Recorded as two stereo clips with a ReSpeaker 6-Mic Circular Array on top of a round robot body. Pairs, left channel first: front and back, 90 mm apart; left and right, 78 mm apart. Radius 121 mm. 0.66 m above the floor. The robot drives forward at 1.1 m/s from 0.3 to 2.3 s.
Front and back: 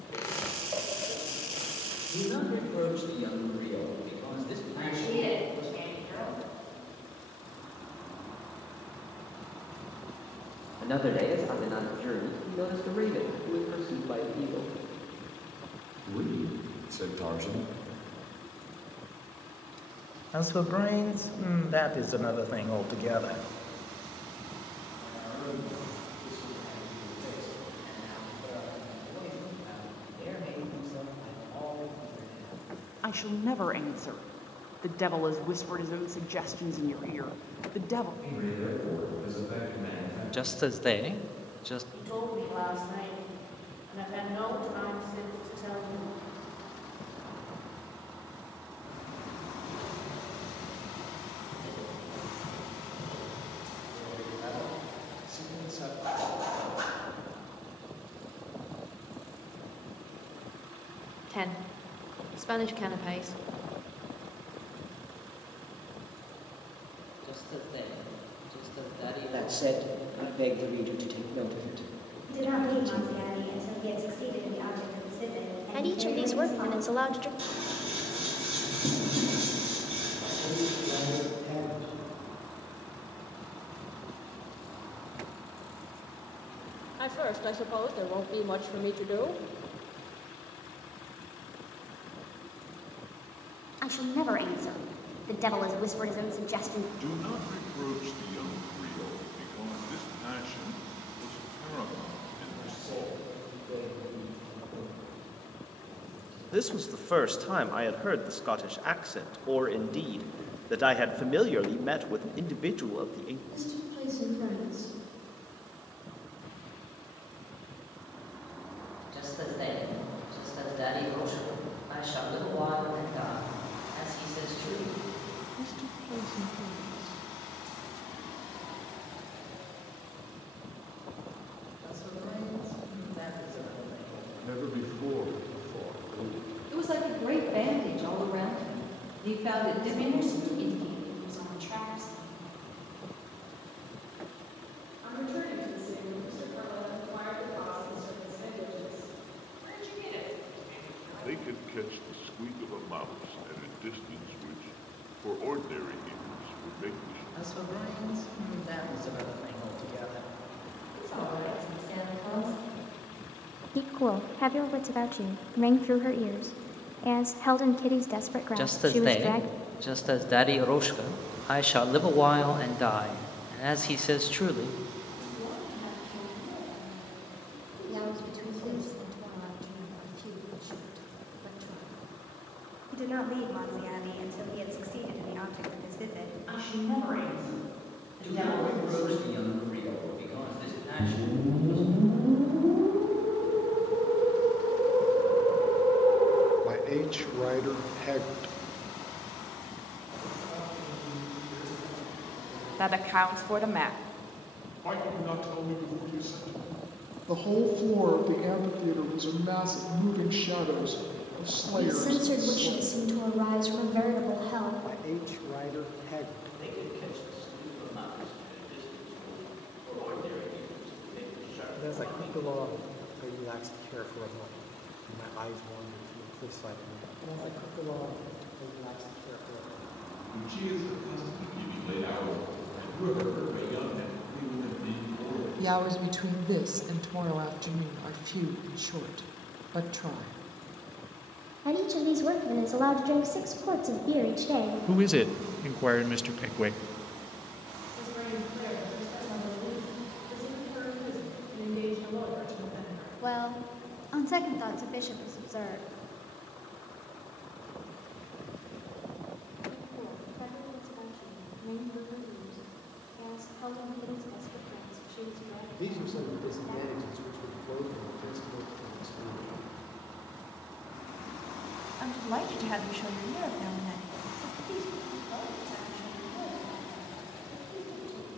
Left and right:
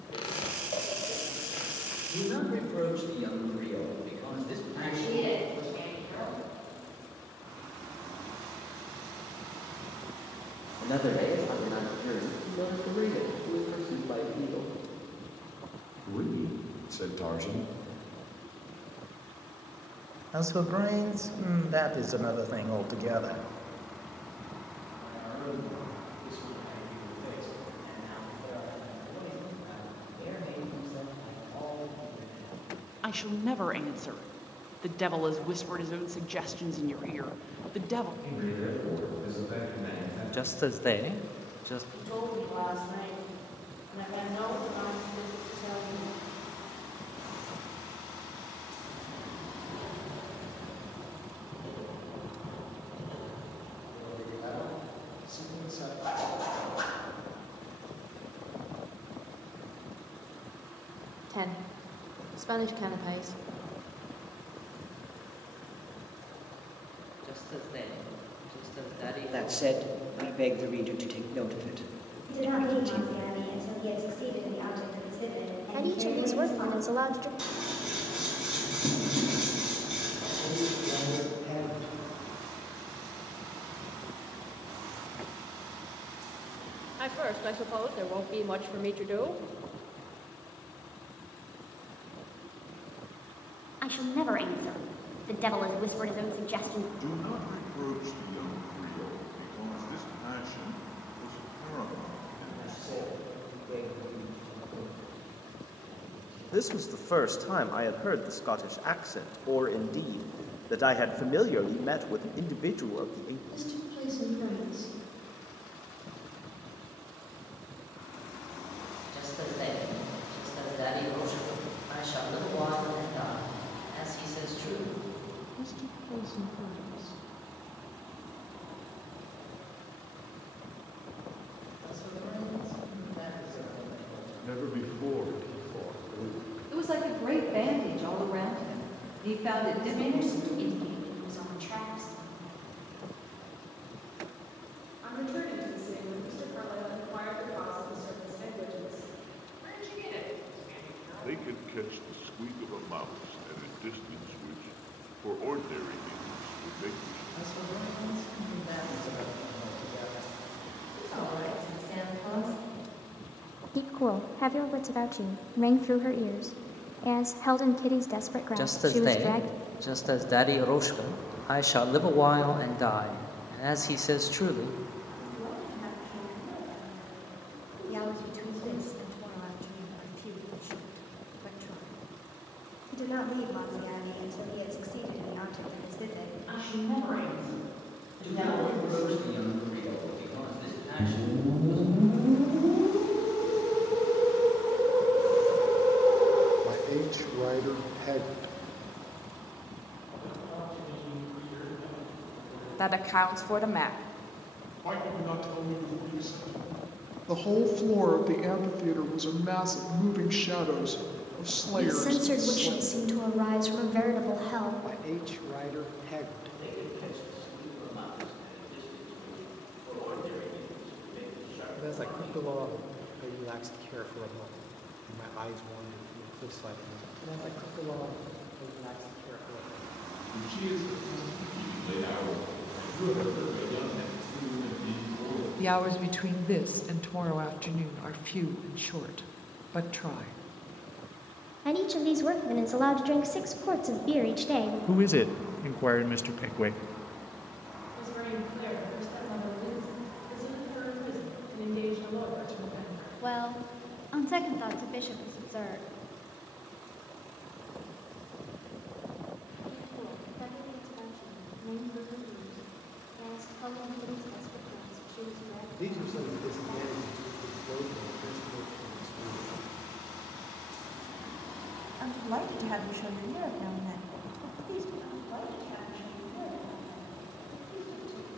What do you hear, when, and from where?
0.1 s a squeak: 65° left, 0.6 m; by 2.0 s 160° left, 1.7 m
2.1 s a man speaking: 45° left, 2.5 m; by 5.8 s 50° left, 2.5 m
4.8 s a woman speaking: 85° left, 4 m
10.8 s a man speaking: 85° left, 1.2 m
16.1 s a man speaking: 130° left, 1.6 m
20.3 s a man speaking: 55° right, 0.7 m
25.0 s a man speaking: 85° left, 3.5 m
28.3 s a man speaking: 95° left, 3.5 m
33.0 s a woman speaking: 5° left, 0.5 m
38.2 s a man speaking: 85° left, 4.5 m
40.3 s a man speaking: 80° left, 0.6 m
41.9 s a woman speaking: 105° left, 3.5 m
48.8 s writing: 30° left, 1.7 m
53.9 s a man speaking: 100° left, 2.5 m
56.0 s a zipper: 130° left, 3.5 m
61.3 s a woman speaking: 95° right, 0.7 m
67.2 s a man speaking: 20° left, 2.5 m
69.3 s a man speaking: 170° right, 1.4 m
72.3 s a woman speaking: 125° left, 5 m
75.7 s a woman speaking: 85° right, 0.8 m
77.4 s scissors: 175° right, 3 m
80.2 s a man speaking: 130° left, 4 m
87.0 s a woman speaking: 20° right, 0.7 m
93.8 s a woman speaking: 35° left, 1.0 m
97.0 s a man speaking: 90° left, 1.6 m
102.5 s a man speaking: 165° right, 3 m
106.5 s a man speaking: 100° left, 0.6 m
113.5 s a woman speaking: 120° left, 3 m
119.1 s a man speaking: 140° left, 4 m
125.6 s a woman speaking: 95° left, 1.1 m
131.8 s a man speaking: 115° left, 3.5 m
134.4 s a man speaking: 150° left, 1.4 m
136.7 s a woman speaking: 165° right, 1.6 m
139.8 s a woman speaking: 170° left, 4.5 m
145.0 s a woman speaking: straight behind, 2.5 m
149.6 s a woman speaking: 160° left, 4.5 m
151.2 s a man speaking: 125° right, 0.8 m
157.3 s a man speaking: 85° left, 2.0 m
160.9 s a woman speaking: 50° left, 3 m
163.8 s a woman speaking: 55° left, 0.6 m
168.6 s a man speaking: 75° left, 0.7 m
175.1 s a woman speaking: 25° left, 2.5 m
177.9 s a woman speaking: 150° left, 1.4 m
182.9 s a woman speaking: 115° left, 1.8 m
186.5 s a woman speaking: 90° left, 4.5 m
188.2 s a man speaking: 75° left, 3.5 m
191.0 s a whoosh: 150° right, 1.0 m
196.6 s a man speaking: 95° right, 0.7 m
200.2 s a man speaking: 105° left, 3 m
202.8 s a woman speaking: 125° left, 0.7 m
204.8 s a man speaking: 70° left, 3 m
207.3 s a woman speaking: 175° left, 0.9 m
211.7 s a woman speaking: 175° right, 1.6 m
214.8 s a man speaking: 15° left, 0.8 m
216.6 s a man speaking: 90° left, 4.5 m
221.8 s a man speaking: 25° right, 0.9 m
227.2 s a man speaking: 25° left, 1.1 m
230.3 s a man speaking: 125° left, 4.5 m
235.6 s a woman speaking: 160° left, 0.7 m
241.7 s a woman speaking: straight behind, 0.7 m
244.9 s a man speaking: 100° left, 0.5 m
248.0 s a woman speaking: 130° left, 2.5 m
253.2 s a woman speaking: 40° left, 1.0 m
259.7 s a woman speaking: 45° left, 2 m
265.8 s a man speaking: 40° left, 1.8 m
272.0 s a woman speaking: 90° right, 1.2 m
275.0 s a woman speaking: 70° left, 3.5 m